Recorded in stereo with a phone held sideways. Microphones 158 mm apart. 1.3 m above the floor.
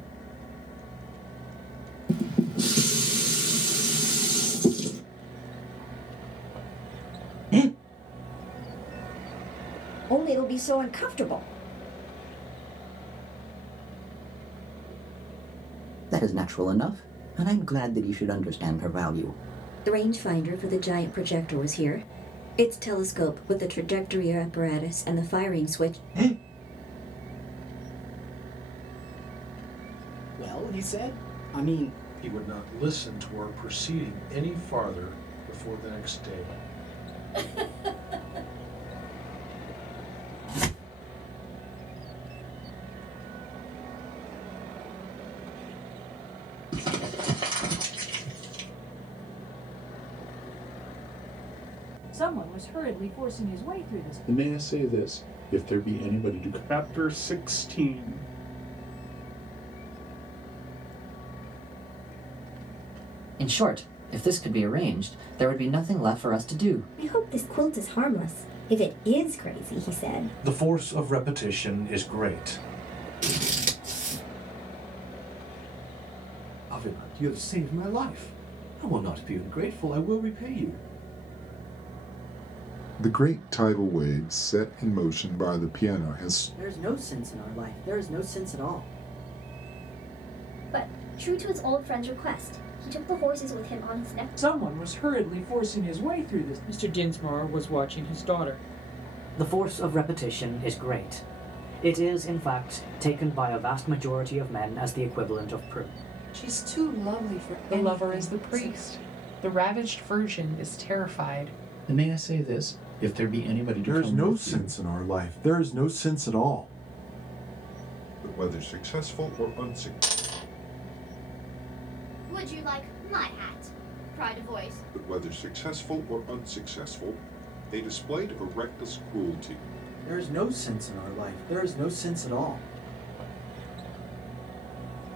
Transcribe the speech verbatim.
Only it'll be so uncomfortable. That is natural enough, and I'm glad that you should understand her value. The rangefinder for the giant projector was here. Its telescope with the trajectory apparatus and the firing switch. Well, he said? I mean... He would not listen to her proceeding any farther before the next day. Someone was hurriedly forcing his way through this. May I say this, if there be anybody to... Chapter sixteen. In short, if this could be arranged, there would be nothing left for us to do. I hope this quilt is harmless. If it is crazy, he said. The force of repetition is great. Avenant, you have saved my life. I will not be ungrateful. I will repay you. The great tidal wave set in motion by the piano has... There is no sense in our life. There is no sense at all. But, true to his old friend's request, he took the horses with him on his neck. Someone was hurriedly forcing his way through this. Mister Dinsmore was watching his daughter. The force of repetition is great. It is, in fact, taken by a vast majority of men as the equivalent of proof. She's too lovely for anything. The lover is the priest. The ravaged virgin is terrified. And may I say this? If there be anybody to There is no sense in our life. There is no sense at all. But whether successful or unsuccessful. Would you like my hat? Cried a voice. But whether successful or unsuccessful, they displayed a reckless cruelty. There is no sense in our life. There is no sense at all.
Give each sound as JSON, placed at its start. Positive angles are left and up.
{"t": 2.1, "sound": "dishes clattering", "side_deg": 30, "distance_m": 0.7}
{"t": 7.5, "sound": "breathing", "side_deg": -50, "distance_m": 0.6}
{"t": 10.1, "sound": "a woman speaking", "side_deg": 55, "distance_m": 0.8}
{"t": 16.1, "sound": "a man speaking", "side_deg": -20, "distance_m": 0.5}
{"t": 19.9, "sound": "a woman speaking", "side_deg": 80, "distance_m": 0.6}
{"t": 26.1, "sound": "breathing", "side_deg": -20, "distance_m": 1.4}
{"t": 30.4, "sound": "a man speaking", "side_deg": 40, "distance_m": 0.7}
{"t": 32.2, "sound": "a man speaking", "side_deg": -75, "distance_m": 1.3}
{"t": 37.3, "sound": "a giggle", "side_deg": -35, "distance_m": 1.3}
{"t": 40.5, "sound": "tearing paper", "side_deg": 5, "distance_m": 1.3}
{"t": 46.7, "sound": "crumpling", "side_deg": -30, "distance_m": 1.0}
{"t": 52.1, "sound": "a woman speaking", "side_deg": -25, "distance_m": 1.2}
{"t": 54.3, "sound": "a man speaking", "side_deg": 50, "distance_m": 0.8}
{"t": 56.7, "sound": "a man speaking", "side_deg": -10, "distance_m": 1.1}
{"t": 63.4, "sound": "a man speaking", "side_deg": -30, "distance_m": 1.2}
{"t": 67.0, "sound": "a woman speaking", "side_deg": 35, "distance_m": 0.6}
{"t": 70.4, "sound": "a man speaking", "side_deg": -85, "distance_m": 1.3}
{"t": 73.2, "sound": "scissors", "side_deg": -55, "distance_m": 1.0}
{"t": 76.7, "sound": "a man speaking", "side_deg": -65, "distance_m": 1.5}
{"t": 83.0, "sound": "a man speaking", "side_deg": 20, "distance_m": 0.5}
{"t": 86.6, "sound": "a man speaking", "side_deg": -15, "distance_m": 0.9}
{"t": 90.7, "sound": "a woman speaking", "side_deg": -75, "distance_m": 1.2}
{"t": 94.4, "sound": "a woman speaking", "side_deg": -25, "distance_m": 1.1}
{"t": 96.7, "sound": "a woman speaking", "side_deg": 40, "distance_m": 0.6}
{"t": 99.4, "sound": "a man speaking", "side_deg": 0, "distance_m": 0.8}
{"t": 106.3, "sound": "a woman speaking", "side_deg": -40, "distance_m": 1.1}
{"t": 107.7, "sound": "a woman speaking", "side_deg": -55, "distance_m": 1.1}
{"t": 111.9, "sound": "a man speaking", "side_deg": -75, "distance_m": 1.4}
{"t": 113.9, "sound": "a man speaking", "side_deg": 15, "distance_m": 0.6}
{"t": 118.2, "sound": "a man speaking", "side_deg": 15, "distance_m": 0.7}
{"t": 120.0, "sound": "a dropped coin", "side_deg": 30, "distance_m": 0.8}
{"t": 122.3, "sound": "a woman speaking", "side_deg": -70, "distance_m": 1.3}
{"t": 124.9, "sound": "a man speaking", "side_deg": -35, "distance_m": 0.9}
{"t": 130.1, "sound": "a man speaking", "side_deg": -70, "distance_m": 1.1}